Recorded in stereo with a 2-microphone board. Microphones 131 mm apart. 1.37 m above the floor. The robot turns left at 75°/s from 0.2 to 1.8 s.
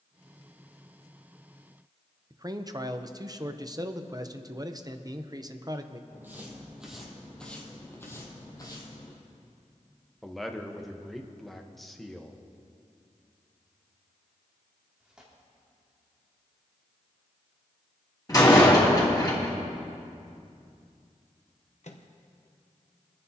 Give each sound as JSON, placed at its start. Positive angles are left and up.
{"t": 2.3, "sound": "a man speaking", "side_deg": -30, "distance_m": 0.7}
{"t": 6.1, "sound": "footsteps", "side_deg": -20, "distance_m": 2.5}
{"t": 10.2, "sound": "a man speaking", "side_deg": 0, "distance_m": 1.0}
{"t": 15.0, "sound": "tearing paper", "side_deg": -5, "distance_m": 2.5}
{"t": 18.3, "sound": "a door slam", "side_deg": 30, "distance_m": 3.0}
{"t": 21.8, "sound": "a microwave", "side_deg": 60, "distance_m": 0.9}